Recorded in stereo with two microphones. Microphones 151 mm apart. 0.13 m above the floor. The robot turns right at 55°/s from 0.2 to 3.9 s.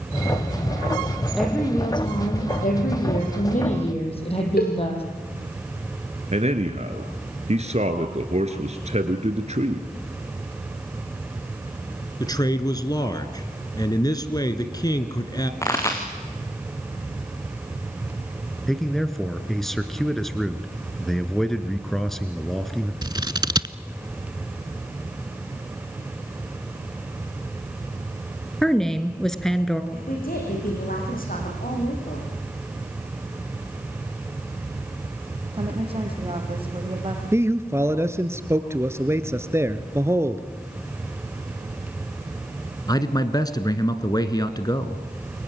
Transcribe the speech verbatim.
Every mealtime, every year, for many years, it had been done. And anyhow, he saw that the horse was tethered to the tree. The trade was large, and in this way the king could act. Taking therefore a circuitous route, they avoided recrossing the lofty. Her name was Pandora. Clement returned to the office where he had left. He who followed us and spoke to us awaits us there. Behold. I did my best to bring him up the way he ought to go.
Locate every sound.
1.4 s a woman speaking: straight ahead, 6 m; by 5.0 s 140° left, 6 m
4.6 s a cowbell: 80° left, 5.5 m
6.3 s a man speaking: 50° right (ahead or behind), 1.9 m
12.2 s a man speaking: 25° left (ahead or behind), 1.8 m
15.6 s a pop: 20° left (ahead or behind), 4 m
18.7 s a man speaking: centre (ahead or behind), 2.0 m
23.0 s scissors: 30° right (ahead or behind), 0.6 m
28.6 s a woman speaking: 5° left (ahead or behind), 1.9 m
29.9 s a woman speaking: 70° left (ahead or behind), 9 m
35.5 s a woman speaking: 40° right (ahead or behind), 5.5 m
37.3 s a man speaking: 15° right (ahead or behind), 1.7 m
42.9 s a man speaking: 25° left (ahead or behind), 1.6 m